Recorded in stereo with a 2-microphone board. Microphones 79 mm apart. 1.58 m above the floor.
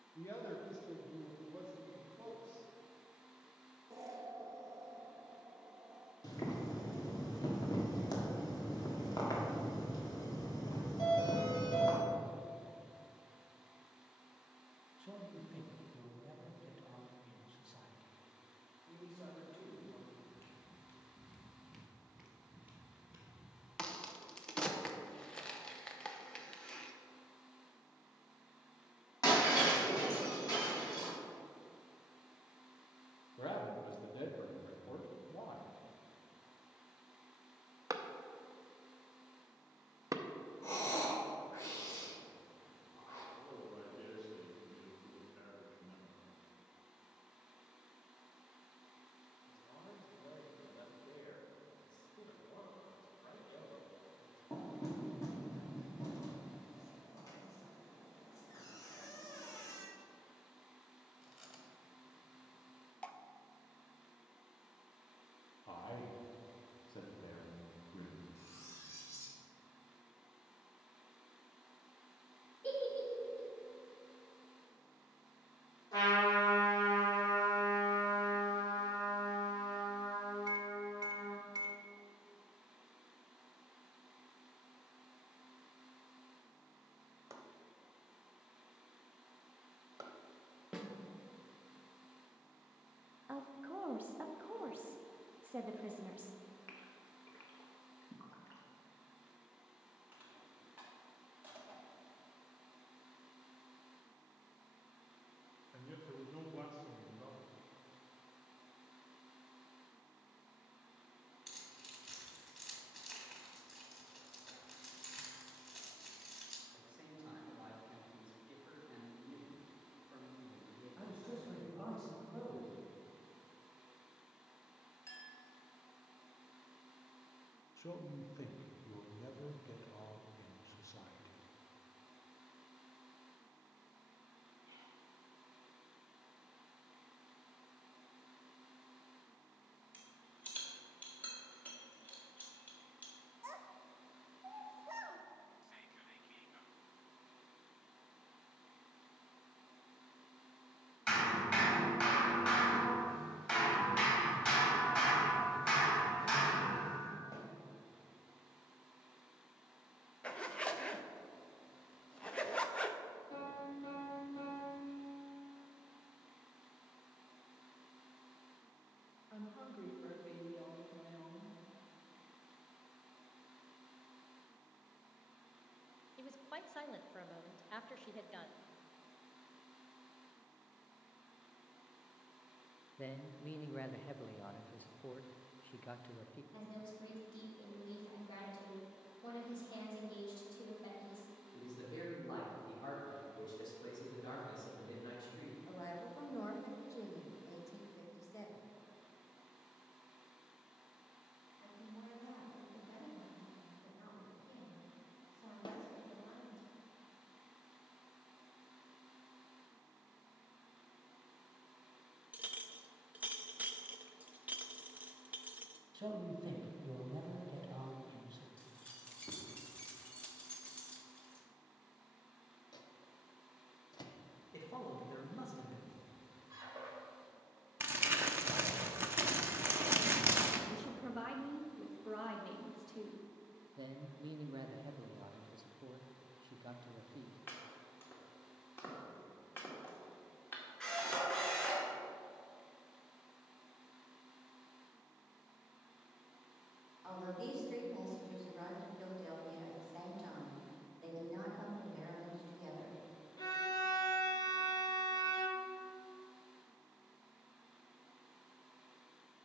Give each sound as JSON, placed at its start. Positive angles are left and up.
{"t": 0.1, "sound": "a woman speaking", "side_deg": 40, "distance_m": 1.0}
{"t": 3.9, "sound": "an explosion", "side_deg": -45, "distance_m": 0.8}
{"t": 6.2, "sound": "boiling", "side_deg": 55, "distance_m": 1.6}
{"t": 11.0, "sound": "a doorbell", "side_deg": 70, "distance_m": 2.0}
{"t": 15.0, "sound": "a man speaking", "side_deg": -5, "distance_m": 1.5}
{"t": 18.9, "sound": "a man speaking", "side_deg": 15, "distance_m": 3.0}
{"t": 20.2, "sound": "footsteps", "side_deg": 40, "distance_m": 2.0}
{"t": 23.8, "sound": "a crack", "side_deg": 10, "distance_m": 0.8}
{"t": 29.2, "sound": "breaking glass", "side_deg": 55, "distance_m": 4.0}
{"t": 33.4, "sound": "a man speaking", "side_deg": 90, "distance_m": 1.1}
{"t": 37.9, "sound": "a clap", "side_deg": -45, "distance_m": 0.7}
{"t": 40.6, "sound": "breathing", "side_deg": 35, "distance_m": 2.5}
{"t": 43.3, "sound": "a man speaking", "side_deg": 0, "distance_m": 3.0}
{"t": 49.5, "sound": "a man speaking", "side_deg": 65, "distance_m": 1.7}
{"t": 54.5, "sound": "knocking", "side_deg": 45, "distance_m": 2.5}
{"t": 61.2, "sound": "chewing", "side_deg": 0, "distance_m": 1.9}
{"t": 63.0, "sound": "dripping", "side_deg": 15, "distance_m": 0.5}
{"t": 65.7, "sound": "a man speaking", "side_deg": 80, "distance_m": 1.2}
{"t": 68.3, "sound": "cutlery clinking", "side_deg": 35, "distance_m": 1.6}
{"t": 72.6, "sound": "a giggle", "side_deg": 20, "distance_m": 2.0}
{"t": 75.9, "sound": "a trumpet", "side_deg": 55, "distance_m": 4.0}
{"t": 80.5, "sound": "a microwave", "side_deg": -55, "distance_m": 0.8}
{"t": 87.3, "sound": "chopping", "side_deg": -40, "distance_m": 0.9}
{"t": 90.7, "sound": "a snare drum", "side_deg": -5, "distance_m": 1.0}
{"t": 93.3, "sound": "a woman speaking", "side_deg": -20, "distance_m": 0.6}
{"t": 96.7, "sound": "a gasp", "side_deg": 35, "distance_m": 1.3}
{"t": 100.1, "sound": "crushing", "side_deg": -25, "distance_m": 2.5}
{"t": 105.7, "sound": "a man speaking", "side_deg": -10, "distance_m": 0.9}
{"t": 111.5, "sound": "keys jangling", "side_deg": 5, "distance_m": 2.0}
{"t": 116.7, "sound": "a man speaking", "side_deg": -20, "distance_m": 2.5}
{"t": 121.0, "sound": "a man speaking", "side_deg": 5, "distance_m": 1.8}
{"t": 125.1, "sound": "a clink", "side_deg": 40, "distance_m": 2.0}
{"t": 127.8, "sound": "a man speaking", "side_deg": 40, "distance_m": 0.8}
{"t": 134.7, "sound": "whispering", "side_deg": -45, "distance_m": 0.7}
{"t": 139.9, "sound": "a rattle", "side_deg": 20, "distance_m": 1.8}
{"t": 143.4, "sound": "a child speaking", "side_deg": -30, "distance_m": 0.8}
{"t": 145.6, "sound": "whispering", "side_deg": -5, "distance_m": 0.5}
{"t": 151.1, "sound": "hammering", "side_deg": 15, "distance_m": 2.5}
{"t": 157.3, "sound": "a snare drum", "side_deg": 50, "distance_m": 2.0}
{"t": 160.2, "sound": "a zipper", "side_deg": 15, "distance_m": 0.6}
{"t": 163.3, "sound": "a piano", "side_deg": 70, "distance_m": 3.0}
{"t": 169.3, "sound": "a woman speaking", "side_deg": 15, "distance_m": 1.5}
{"t": 176.2, "sound": "a woman speaking", "side_deg": 10, "distance_m": 0.5}
{"t": 183.0, "sound": "a man speaking", "side_deg": 20, "distance_m": 0.5}
{"t": 186.5, "sound": "a woman speaking", "side_deg": 80, "distance_m": 2.5}
{"t": 191.5, "sound": "a man speaking", "side_deg": 65, "distance_m": 4.0}
{"t": 195.7, "sound": "a woman speaking", "side_deg": 40, "distance_m": 1.3}
{"t": 201.6, "sound": "a woman speaking", "side_deg": 45, "distance_m": 2.5}
{"t": 205.7, "sound": "a snare drum", "side_deg": 85, "distance_m": 0.9}
{"t": 212.3, "sound": "a clink", "side_deg": -20, "distance_m": 0.5}
{"t": 215.9, "sound": "a man speaking", "side_deg": -60, "distance_m": 1.6}
{"t": 218.6, "sound": "keys jangling", "side_deg": 15, "distance_m": 1.3}
{"t": 222.7, "sound": "a microwave", "side_deg": 60, "distance_m": 0.7}
{"t": 224.5, "sound": "a man speaking", "side_deg": 40, "distance_m": 1.4}
{"t": 225.9, "sound": "a squeak", "side_deg": -45, "distance_m": 2.5}
{"t": 227.8, "sound": "crumpling", "side_deg": -25, "distance_m": 0.7}
{"t": 230.7, "sound": "a woman speaking", "side_deg": 5, "distance_m": 0.7}
{"t": 233.8, "sound": "a man speaking", "side_deg": -70, "distance_m": 0.7}
{"t": 237.5, "sound": "chopping", "side_deg": 30, "distance_m": 1.7}
{"t": 240.8, "sound": "a camera shutter", "side_deg": 15, "distance_m": 3.5}
{"t": 247.0, "sound": "a woman speaking", "side_deg": -10, "distance_m": 3.0}
{"t": 253.4, "sound": "a violin", "side_deg": 55, "distance_m": 1.0}